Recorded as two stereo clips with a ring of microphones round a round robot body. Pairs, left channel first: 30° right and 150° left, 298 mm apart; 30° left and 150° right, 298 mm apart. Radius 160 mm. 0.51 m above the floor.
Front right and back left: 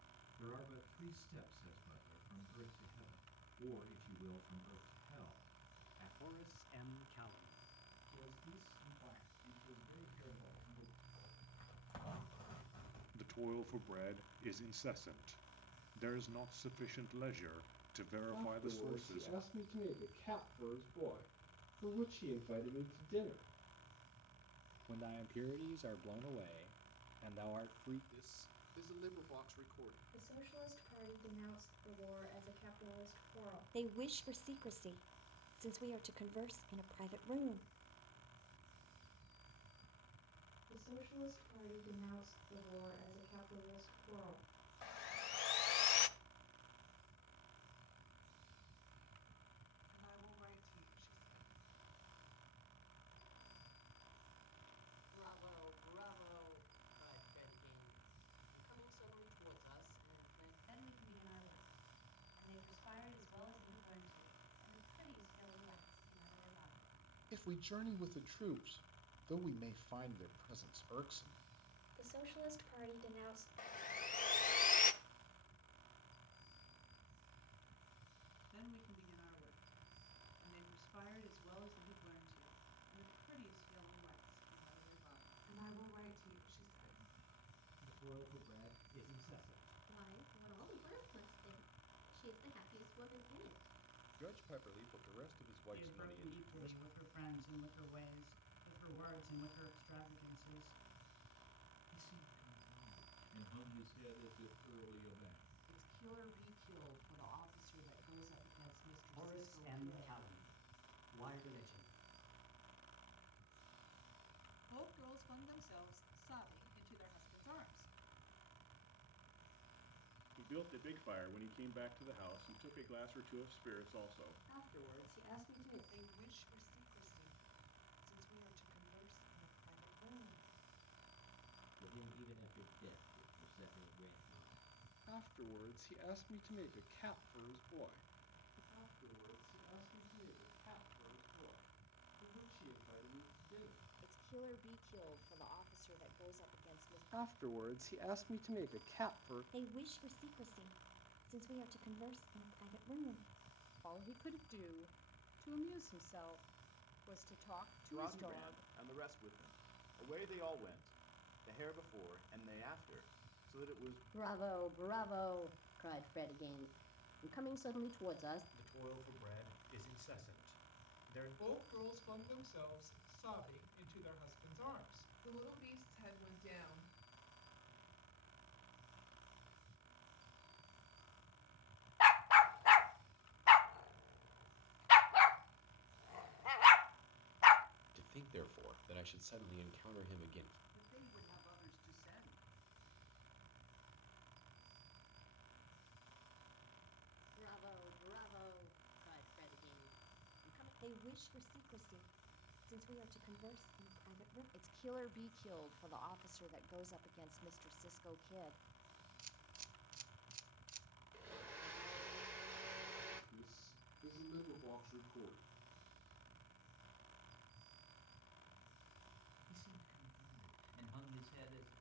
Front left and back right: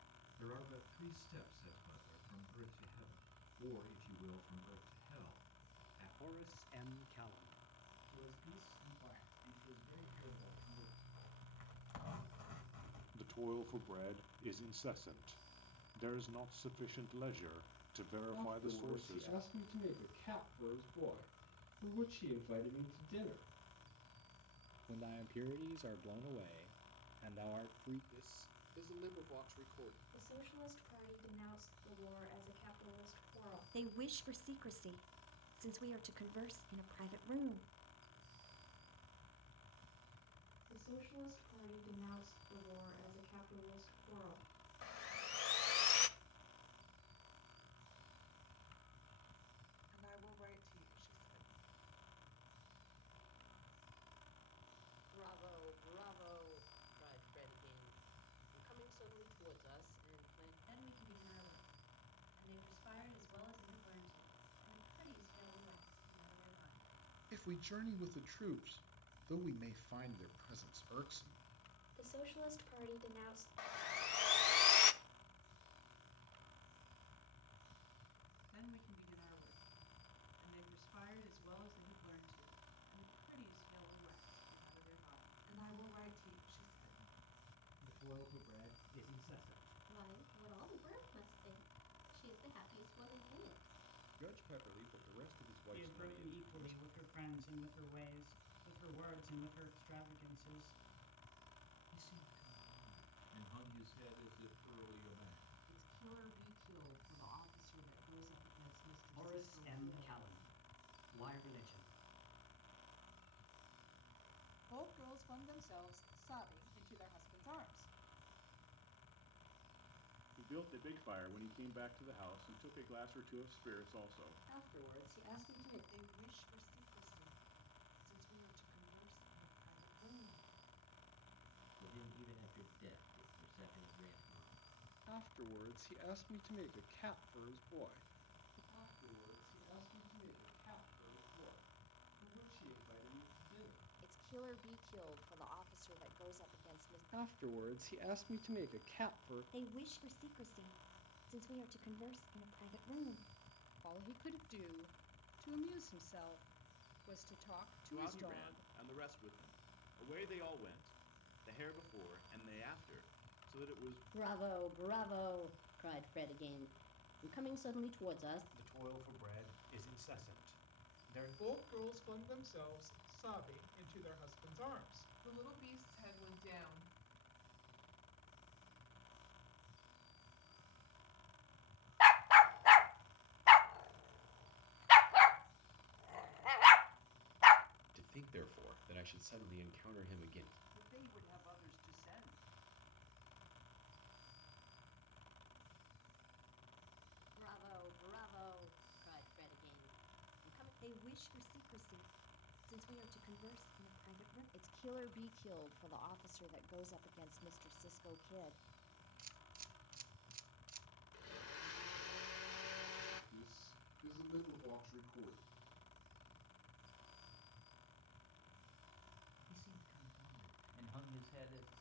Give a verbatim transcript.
There are but three steps, says Butler, from earth to heaven, or, if you will, from earth to hell. Horace M. Callan. So is this, in fact, features very paradoxically. The toil for bread is incessant. There is not sufficient leisure to verify Afterwards, the sources. He asked me to make a cap for his boy, for which he invited me to dinner. When thy impurities are blown away, and thou art free. This is a LibriVox recording. The Socialist Party denounced the war as a capitalist quarrel. They wish for secrecy, since we are to converse in a private room. The Socialist Party denounced the war as a capitalist quarrel. And I will write to you, she said. Bravo, bravo, cried Fred again, coming suddenly towards us, and when then we can begin our work, and they perspired as well as they had learned to, and the prettiest fairly laxed and never were done. If we journey with the troops, though we may find their presence irksome. The Socialist Party denounced. Then we can begin our work, and they perspired as well as they had learned to, and the prettiest fairly waxed and never were done. And I will write to you, she said. The toil for bread is incessant. Why, what all the earth must think. She is the happiest woman in it. Judge Pepperly put the rest of his wife's money into the business. She broke equally with her friends and with her ways, with her words and with her extravagances. He seemed confounded and hung his head as if thoroughly abashed. It's kill or be killed for the officer that goes up against Mister Horace M. Callan. Why religion? Both girls flung themselves, sobbing, into their husband's arms. He built a big fire when he came back to the house and took a glass or two of spirits also. Afterwards, he asked me to make... They wish for secrecy, since we are to converse in a private room. With him even after death did Persephone grant mercy. Afterwards, he asked me to make a cap for his boy. Afterwards, he asked me to make a cap for his boy, for which he invited me to dinner. It's kill or be killed for the officer that goes up against Mister Afterwards, he asked me to make a cap for... They wish for secrecy, since we are to converse in a private room. All he could do to amuse himself was to talk to his dog. Ran, and the rest with him. Away they all went, the hare before and they after, so that it was... Bravo, bravo, cried Fred again, and coming suddenly towards us. The toil for bread is incessant. There... Both girls flung themselves, sobbing, into their husband's arms. The little beast's head went down. To think, therefore, that I should suddenly encounter him again. But they would have others to send. Bravo, bravo, cried Fred again. And coming... They wish for secrecy, since we are to converse in a private room. It's kill or be killed for the officer that goes up against Mister Cisco Kid. This is a LibriVox recording. He seemed confounded and hung his head as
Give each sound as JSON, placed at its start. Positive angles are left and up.
{"t": 0.4, "sound": "a man speaking", "azimuth_deg": 80, "distance_m": 7.0}
{"t": 6.2, "sound": "a man speaking", "azimuth_deg": -15, "distance_m": 1.1}
{"t": 8.1, "sound": "a man speaking", "azimuth_deg": 80, "distance_m": 5.0}
{"t": 9.9, "sound": "a zipper", "azimuth_deg": 45, "distance_m": 3.5}
{"t": 13.1, "sound": "a man speaking", "azimuth_deg": 155, "distance_m": 0.8}
{"t": 18.3, "sound": "a man speaking", "azimuth_deg": 55, "distance_m": 9.0}
{"t": 24.9, "sound": "a man speaking", "azimuth_deg": -175, "distance_m": 0.7}
{"t": 28.1, "sound": "a man speaking", "azimuth_deg": 155, "distance_m": 1.2}
{"t": 30.1, "sound": "a woman speaking", "azimuth_deg": 70, "distance_m": 7.5}
{"t": 33.7, "sound": "a woman speaking", "azimuth_deg": -150, "distance_m": 0.9}
{"t": 40.7, "sound": "a woman speaking", "azimuth_deg": 70, "distance_m": 5.5}
{"t": 44.8, "sound": "sawing", "azimuth_deg": -20, "distance_m": 0.6}
{"t": 49.9, "sound": "a woman speaking", "azimuth_deg": -25, "distance_m": 2.0}
{"t": 55.1, "sound": "a woman speaking", "azimuth_deg": -10, "distance_m": 2.5}
{"t": 60.7, "sound": "a woman speaking", "azimuth_deg": -15, "distance_m": 3.5}
{"t": 67.3, "sound": "a man speaking", "azimuth_deg": -150, "distance_m": 1.0}
{"t": 72.0, "sound": "a woman speaking", "azimuth_deg": 95, "distance_m": 2.5}
{"t": 73.6, "sound": "sawing", "azimuth_deg": 30, "distance_m": 0.8}
{"t": 78.5, "sound": "a woman speaking", "azimuth_deg": 60, "distance_m": 6.0}
{"t": 85.5, "sound": "a woman speaking", "azimuth_deg": 75, "distance_m": 5.0}
{"t": 87.8, "sound": "a man speaking", "azimuth_deg": 75, "distance_m": 7.5}
{"t": 89.9, "sound": "a woman speaking", "azimuth_deg": 50, "distance_m": 8.0}
{"t": 94.2, "sound": "a man speaking", "azimuth_deg": -120, "distance_m": 1.0}
{"t": 95.7, "sound": "a man speaking", "azimuth_deg": -25, "distance_m": 2.5}
{"t": 101.9, "sound": "a man speaking", "azimuth_deg": 35, "distance_m": 6.5}
{"t": 105.7, "sound": "a woman speaking", "azimuth_deg": -175, "distance_m": 1.7}
{"t": 109.2, "sound": "a man speaking", "azimuth_deg": 70, "distance_m": 4.0}
{"t": 114.7, "sound": "a woman speaking", "azimuth_deg": -45, "distance_m": 1.6}
{"t": 120.4, "sound": "a man speaking", "azimuth_deg": 140, "distance_m": 1.2}
{"t": 124.5, "sound": "a man speaking", "azimuth_deg": 5, "distance_m": 2.0}
{"t": 125.9, "sound": "a woman speaking", "azimuth_deg": 180, "distance_m": 1.5}
{"t": 131.8, "sound": "a man speaking", "azimuth_deg": 50, "distance_m": 9.0}
{"t": 135.1, "sound": "a man speaking", "azimuth_deg": 0, "distance_m": 1.0}
{"t": 138.7, "sound": "a man speaking", "azimuth_deg": 65, "distance_m": 5.0}
{"t": 144.0, "sound": "a woman speaking", "azimuth_deg": -60, "distance_m": 1.0}
{"t": 147.1, "sound": "a man speaking", "azimuth_deg": -145, "distance_m": 0.7}
{"t": 149.5, "sound": "a woman speaking", "azimuth_deg": 90, "distance_m": 1.6}
{"t": 153.8, "sound": "a woman speaking", "azimuth_deg": 45, "distance_m": 0.8}
{"t": 157.9, "sound": "a man speaking", "azimuth_deg": 75, "distance_m": 1.5}
{"t": 164.1, "sound": "a woman speaking", "azimuth_deg": 35, "distance_m": 0.9}
{"t": 168.5, "sound": "a man speaking", "azimuth_deg": 20, "distance_m": 2.5}
{"t": 171.4, "sound": "a woman speaking", "azimuth_deg": -10, "distance_m": 2.5}
{"t": 175.2, "sound": "a woman speaking", "azimuth_deg": 30, "distance_m": 3.0}
{"t": 182.0, "sound": "a dog barking", "azimuth_deg": 5, "distance_m": 0.6}
{"t": 187.9, "sound": "a man speaking", "azimuth_deg": -170, "distance_m": 1.2}
{"t": 190.7, "sound": "a man speaking", "azimuth_deg": 25, "distance_m": 4.5}
{"t": 197.4, "sound": "a woman speaking", "azimuth_deg": 15, "distance_m": 1.6}
{"t": 200.8, "sound": "a woman speaking", "azimuth_deg": 80, "distance_m": 1.6}
{"t": 204.5, "sound": "a woman speaking", "azimuth_deg": 60, "distance_m": 0.7}
{"t": 209.2, "sound": "a camera shutter", "azimuth_deg": 180, "distance_m": 0.6}
{"t": 211.1, "sound": "a blender", "azimuth_deg": 65, "distance_m": 1.9}
{"t": 213.3, "sound": "a man speaking", "azimuth_deg": 65, "distance_m": 5.5}
{"t": 219.5, "sound": "a man speaking", "azimuth_deg": 115, "distance_m": 1.9}